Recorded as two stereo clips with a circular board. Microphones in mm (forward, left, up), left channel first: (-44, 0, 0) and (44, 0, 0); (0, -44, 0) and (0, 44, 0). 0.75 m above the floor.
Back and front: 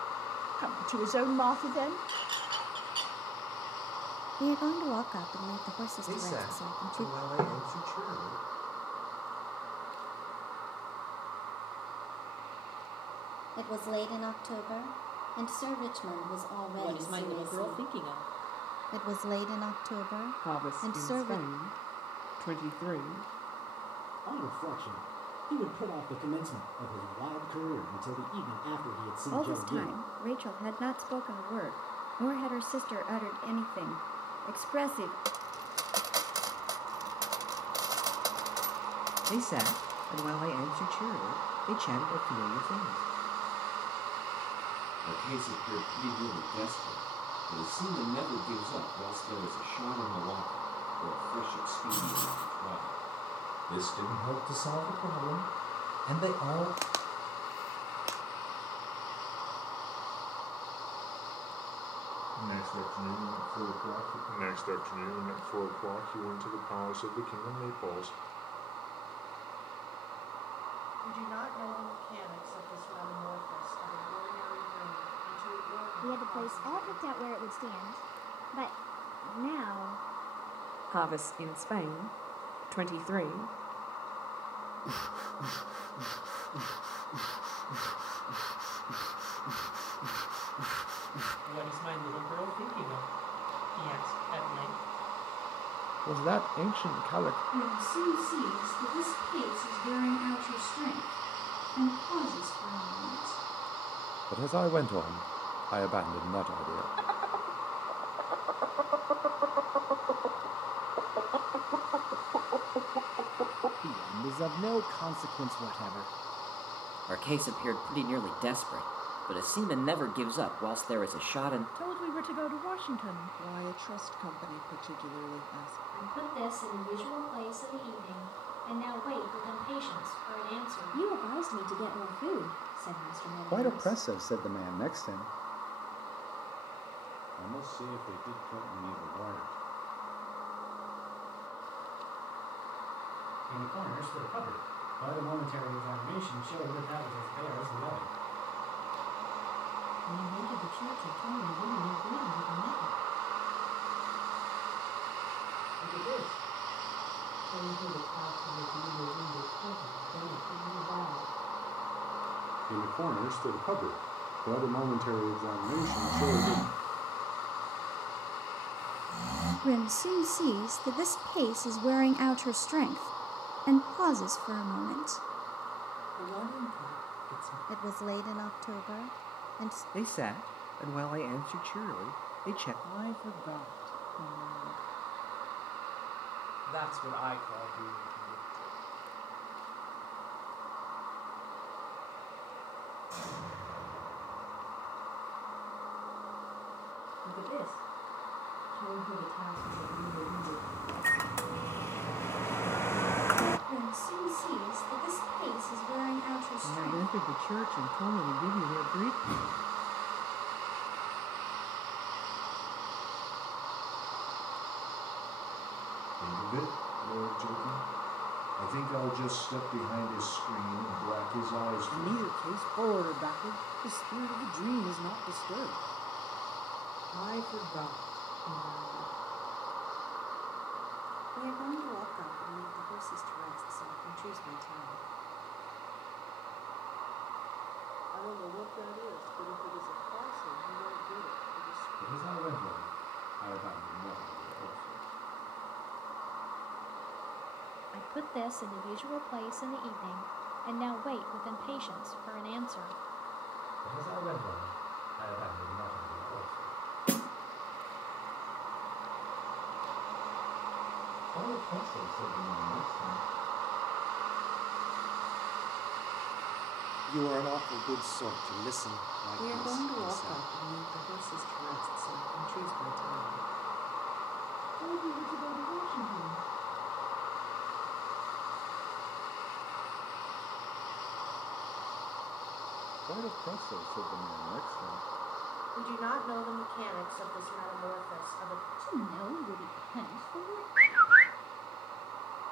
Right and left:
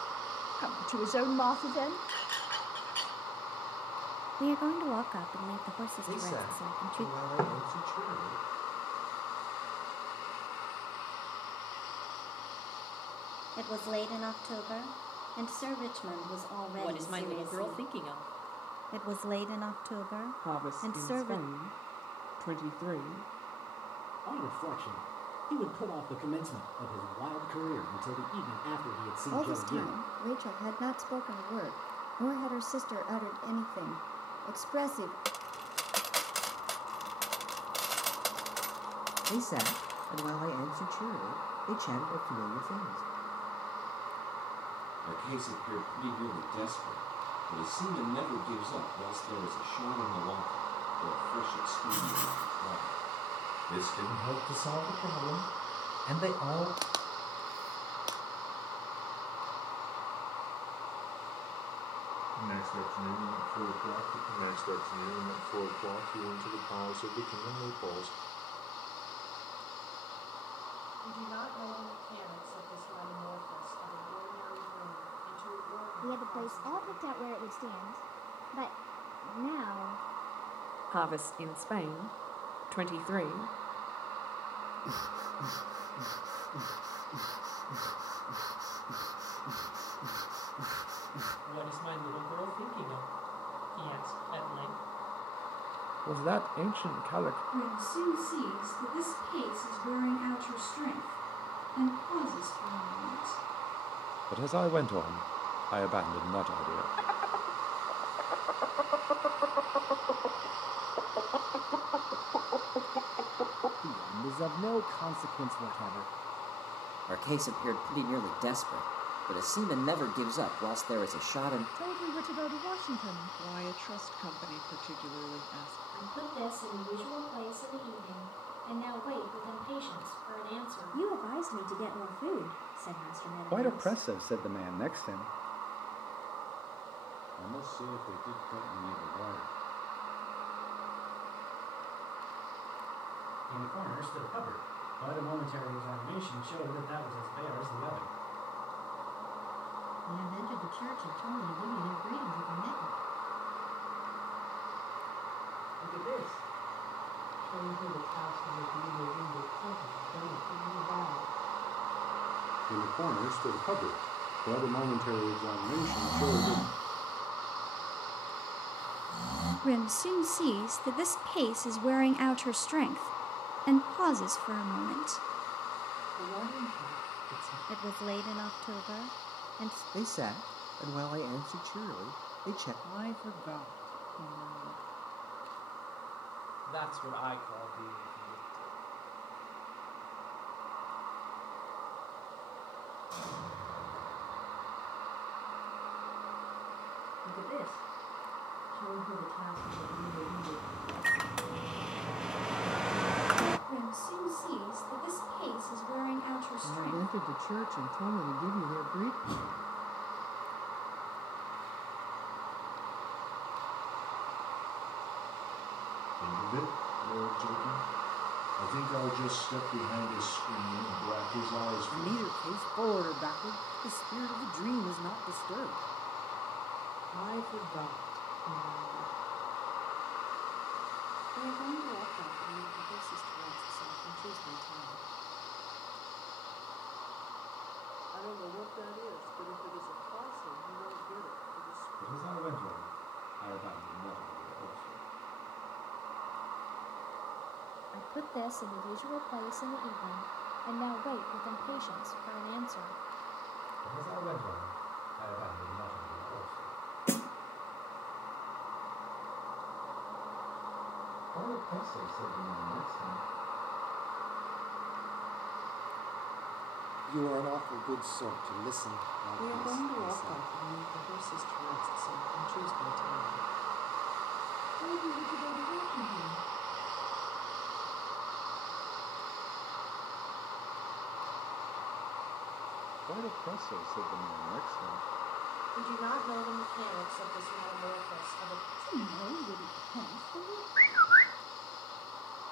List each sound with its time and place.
0.6 s a woman speaking: 45° right, 1.0 m
2.1 s dishes clattering: 25° right, 6 m
4.4 s a woman speaking: 150° left, 0.7 m
6.1 s a man speaking: 55° right, 2.5 m
7.4 s knocking: 30° right, 1.2 m
13.6 s a woman speaking: 165° right, 2 m
16.8 s a woman speaking: straight ahead, 1.6 m
18.9 s a woman speaking: 30° left, 0.7 m
20.4 s a woman speaking: 120° left, 0.8 m
24.3 s a man speaking: 5° right, 1.8 m
29.3 s a woman speaking: 70° left, 1.3 m
35.2 s a dropped coin: straight ahead, 0.6 m
39.3 s a man speaking: 80° right, 1.0 m
45.0 s a man speaking: 70° right, 6 m
51.9 s writing: 165° left, 2.5 m
53.7 s a man speaking: 160° right, 3.5 m
56.8 s a crack: 55° left, 0.7 m
62.4 s a man speaking: 35° right, 4.5 m
64.3 s a man speaking: 105° right, 2.5 m
71.0 s a woman speaking: 75° right, 5 m
76.0 s a woman speaking: 55° left, 0.6 m
80.9 s a woman speaking: 40° left, 1.0 m
84.8 s breathing: 100° left, 1.0 m
91.5 s a woman speaking: 75° right, 4 m
96.1 s a man speaking: 125° left, 0.8 m
97.5 s a woman speaking: 105° right, 8 m
104.3 s a man speaking: 165° right, 0.6 m
107.0 s laughter: 30° right, 1.1 m
113.8 s a man speaking: 85° right, 0.5 m
117.1 s a man speaking: 65° left, 1.1 m
121.8 s a woman speaking: 120° left, 0.7 m
123.4 s a woman speaking: 10° right, 0.8 m
125.9 s a woman speaking: 100° right, 9 m
130.9 s a woman speaking: 145° right, 1.9 m
133.5 s a man speaking: 155° left, 0.9 m
137.4 s a man speaking: 45° left, 1.6 m
143.5 s a man speaking: 115° right, 7.5 m
150.1 s a woman speaking: 170° right, 5.5 m
155.8 s a woman speaking: 10° right, 4 m
162.7 s a man speaking: 40° right, 2.0 m
165.6 s snoring: 65° right, 3 m
169.6 s a woman speaking: 5° left, 0.7 m
176.2 s a woman speaking: 175° left, 1.9 m
177.7 s a woman speaking: 160° left, 0.6 m
179.9 s a man speaking: 110° left, 0.8 m
182.8 s a woman speaking: 155° right, 1.1 m
186.7 s a man speaking: 55° right, 3 m
193.1 s an explosion: 60° right, 4 m
197.2 s a woman speaking: 120° right, 7 m
199.6 s a microwave: 165° left, 0.6 m
203.7 s a woman speaking: 60° right, 3.5 m
206.6 s a woman speaking: 65° left, 0.7 m
209.2 s a whoosh: 110° right, 2.5 m
216.2 s a man speaking: 60° right, 7.5 m
221.9 s a man speaking: 25° right, 1.1 m
227.1 s a woman speaking: 130° right, 2 m
231.4 s a woman speaking: 50° right, 2 m
238.1 s a woman speaking: 30° left, 2.5 m
242.0 s a man speaking: 65° right, 7 m
247.9 s a woman speaking: 75° right, 1.0 m
253.8 s a man speaking: 80° right, 9 m
257.1 s a snare drum: 125° right, 1.0 m
261.4 s a man speaking: 115° right, 4.5 m
267.1 s a man speaking: 90° left, 1.2 m
269.4 s a woman speaking: 115° right, 1.8 m
274.8 s a woman speaking: 105° right, 6.5 m
283.1 s a man speaking: 155° left, 1.0 m
285.8 s a woman speaking: 110° right, 4 m
288.7 s a woman speaking: 105° right, 1.6 m
290.8 s a bird: 75° right, 0.5 m